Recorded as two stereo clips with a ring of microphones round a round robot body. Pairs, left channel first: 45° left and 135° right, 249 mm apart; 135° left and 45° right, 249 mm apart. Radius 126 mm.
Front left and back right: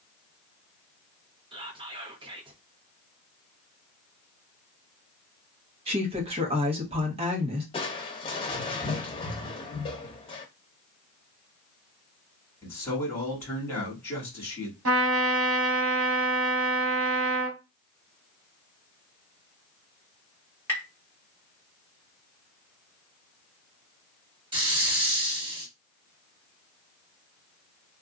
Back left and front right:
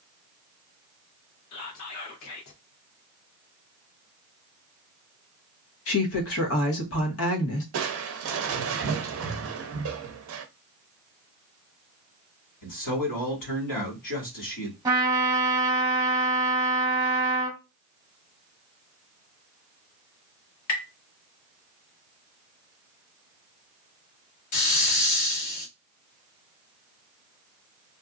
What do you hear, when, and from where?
1.5 s whispering: 155° left, 0.9 m
5.9 s a woman speaking: 160° left, 1.0 m
7.7 s crushing: 20° right, 0.6 m
12.6 s a man speaking: 125° left, 1.8 m
14.8 s a trumpet: 120° right, 1.1 m
20.7 s tapping: 125° left, 1.5 m
24.5 s a hiss: 155° left, 1.3 m